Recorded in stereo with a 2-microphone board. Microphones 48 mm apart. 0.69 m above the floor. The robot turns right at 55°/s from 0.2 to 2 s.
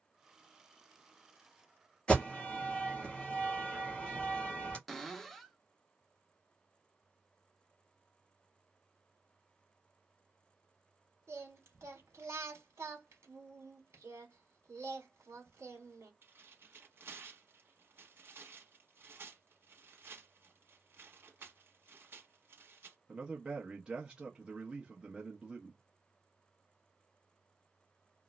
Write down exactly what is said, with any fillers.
Sinterklaas kapoentje, leg wat in me. Another battery dashed up to the relief of the men in blue.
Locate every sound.
2.1 s an alarm: 20° left (ahead or behind), 1.0 m
4.9 s a cupboard door: centre (ahead or behind), 0.6 m
11.3 s singing: 70° right (ahead or behind), 1.4 m
16.2 s tearing paper: 45° right (ahead or behind), 0.9 m
23.1 s a man speaking: 15° right (ahead or behind), 0.6 m